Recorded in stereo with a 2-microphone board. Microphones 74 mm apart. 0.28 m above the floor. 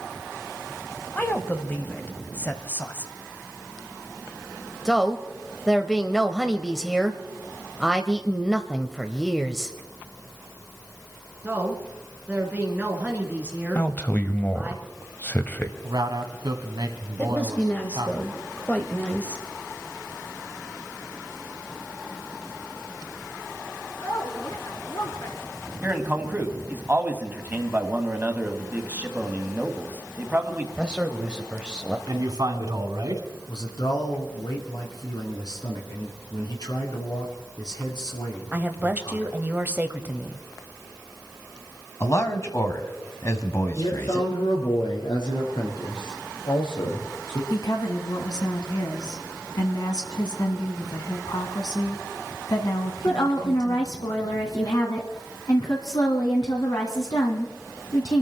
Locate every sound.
1.1 s a woman speaking: 25° left (ahead or behind), 1.3 m
4.8 s a woman speaking: 5° left (ahead or behind), 0.9 m
11.4 s a woman speaking: 20° right (ahead or behind), 3.5 m
13.8 s a man speaking: 25° left (ahead or behind), 1.2 m
15.8 s a man speaking: 60° right (ahead or behind), 1.8 m
17.2 s a woman speaking: 20° left (ahead or behind), 1.3 m
24.0 s a woman speaking: 55° left (ahead or behind), 5 m
25.8 s a man speaking: 25° right (ahead or behind), 1.8 m
30.8 s a man speaking: 10° right (ahead or behind), 1.4 m
32.1 s a man speaking: 50° right (ahead or behind), 2.5 m
33.5 s a man speaking: 65° left (ahead or behind), 4 m
38.5 s a woman speaking: 20° right (ahead or behind), 1.1 m
42.0 s a man speaking: 40° left (ahead or behind), 2 m
43.8 s a man speaking: 75° left (ahead or behind), 5 m
47.5 s a woman speaking: 65° left (ahead or behind), 2.5 m
53.0 s a woman speaking: 60° left (ahead or behind), 2.5 m